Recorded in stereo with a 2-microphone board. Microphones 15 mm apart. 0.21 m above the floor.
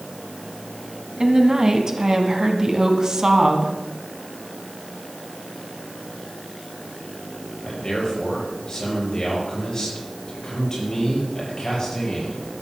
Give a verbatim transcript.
In the night I have heard the oak sob. I therefore summoned the alchemist to come to me at Castellane.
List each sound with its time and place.
1.2 s a woman speaking: 45° right (ahead or behind), 1.6 m
7.6 s a man speaking: 45° left (ahead or behind), 6 m